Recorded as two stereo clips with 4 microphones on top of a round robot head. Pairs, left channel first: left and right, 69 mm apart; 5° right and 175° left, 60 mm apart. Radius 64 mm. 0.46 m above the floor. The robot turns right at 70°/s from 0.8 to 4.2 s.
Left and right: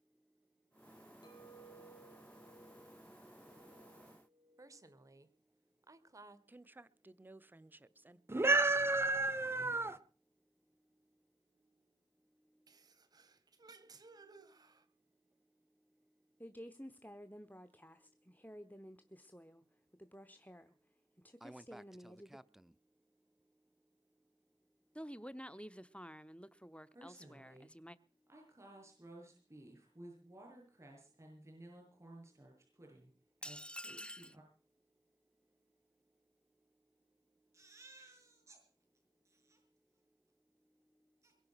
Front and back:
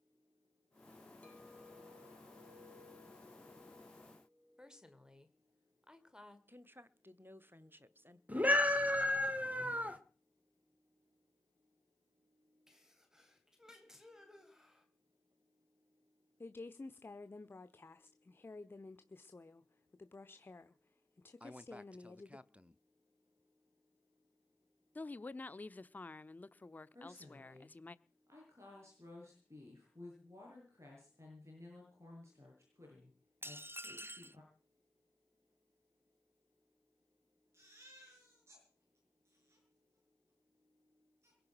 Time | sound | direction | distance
1.2 | a clink | 60° left | 7 m
4.6 | a woman speaking | 110° right | 2 m
6.5 | a woman speaking | 145° right | 1.0 m
8.3 | a scream | 130° right | 2.0 m
12.7 | a sneeze | 105° right | 2.5 m
16.4 | a woman speaking | 30° left | 1.1 m
21.4 | a man speaking | 165° right | 0.8 m
24.9 | a woman speaking | 30° left | 1.1 m
26.9 | a woman speaking | 135° right | 7.5 m
33.4 | dishes clattering | 160° left | 0.7 m
37.5 | a baby crying | 135° right | 6.5 m